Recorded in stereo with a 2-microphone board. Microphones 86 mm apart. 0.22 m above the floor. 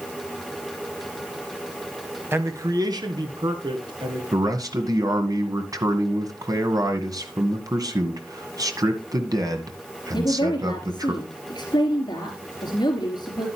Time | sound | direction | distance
2.3 | a man speaking | 25° right (ahead or behind) | 1.0 m
4.3 | a man speaking | 45° right (ahead or behind) | 1.7 m
10.1 | a woman speaking | 55° left (ahead or behind) | 4 m